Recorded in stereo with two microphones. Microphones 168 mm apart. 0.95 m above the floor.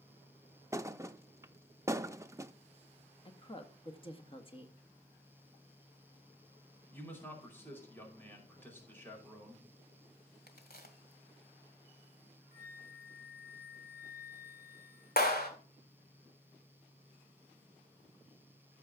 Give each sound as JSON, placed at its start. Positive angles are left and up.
{"t": 0.7, "sound": "a thud", "side_deg": -20, "distance_m": 0.5}
{"t": 3.2, "sound": "a woman speaking", "side_deg": 30, "distance_m": 1.5}
{"t": 6.9, "sound": "a man speaking", "side_deg": 15, "distance_m": 4.5}
{"t": 10.5, "sound": "a crack", "side_deg": 70, "distance_m": 1.8}
{"t": 12.5, "sound": "a flute", "side_deg": 70, "distance_m": 1.7}
{"t": 15.2, "sound": "a clap", "side_deg": 65, "distance_m": 2.0}